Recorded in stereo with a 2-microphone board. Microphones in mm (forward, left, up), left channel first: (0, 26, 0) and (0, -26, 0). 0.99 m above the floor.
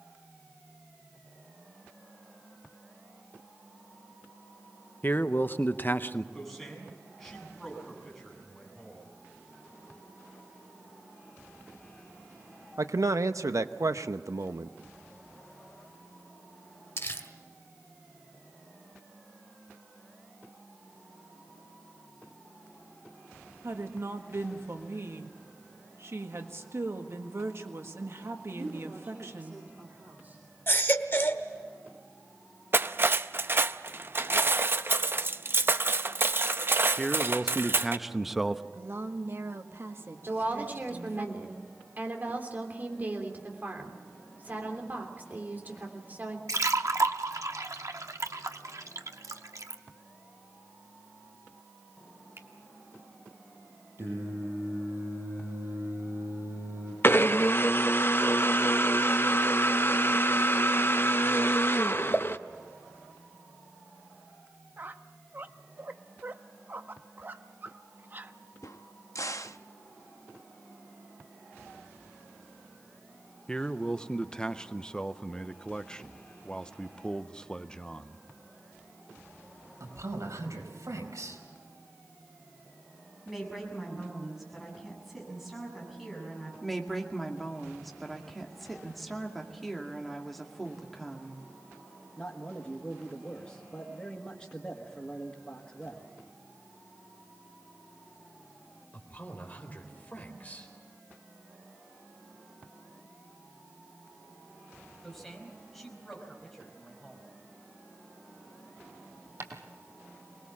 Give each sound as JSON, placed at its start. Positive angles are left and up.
{"t": 5.0, "sound": "a man speaking", "side_deg": 35, "distance_m": 0.7}
{"t": 6.3, "sound": "a man speaking", "side_deg": 5, "distance_m": 7.0}
{"t": 12.8, "sound": "a man speaking", "side_deg": -75, "distance_m": 0.8}
{"t": 17.0, "sound": "crumpling", "side_deg": 50, "distance_m": 1.4}
{"t": 23.6, "sound": "a woman speaking", "side_deg": -55, "distance_m": 1.6}
{"t": 28.5, "sound": "a woman speaking", "side_deg": -40, "distance_m": 2.5}
{"t": 30.7, "sound": "a baby crying", "side_deg": 45, "distance_m": 1.1}
{"t": 32.7, "sound": "cutlery clinking", "side_deg": -45, "distance_m": 0.5}
{"t": 37.0, "sound": "a man speaking", "side_deg": -5, "distance_m": 0.7}
{"t": 38.7, "sound": "a woman speaking", "side_deg": -50, "distance_m": 1.3}
{"t": 40.3, "sound": "a woman speaking", "side_deg": -35, "distance_m": 3.0}
{"t": 46.5, "sound": "a splash", "side_deg": -80, "distance_m": 1.1}
{"t": 52.4, "sound": "a finger snap", "side_deg": -50, "distance_m": 1.5}
{"t": 54.0, "sound": "singing", "side_deg": -50, "distance_m": 6.5}
{"t": 57.0, "sound": "a blender", "side_deg": 45, "distance_m": 0.5}
{"t": 62.1, "sound": "a pop", "side_deg": 25, "distance_m": 0.8}
{"t": 64.8, "sound": "a squeak", "side_deg": -35, "distance_m": 0.7}
{"t": 68.6, "sound": "a crack", "side_deg": 75, "distance_m": 0.6}
{"t": 73.5, "sound": "a man speaking", "side_deg": 15, "distance_m": 0.7}
{"t": 79.8, "sound": "a man speaking", "side_deg": -85, "distance_m": 4.5}
{"t": 83.2, "sound": "a woman speaking", "side_deg": 0, "distance_m": 7.0}
{"t": 86.6, "sound": "a woman speaking", "side_deg": 5, "distance_m": 2.0}
{"t": 92.2, "sound": "a man speaking", "side_deg": 25, "distance_m": 1.7}
{"t": 98.9, "sound": "a man speaking", "side_deg": 30, "distance_m": 4.0}
{"t": 105.0, "sound": "a man speaking", "side_deg": 5, "distance_m": 5.0}
{"t": 109.4, "sound": "footsteps", "side_deg": -65, "distance_m": 2.0}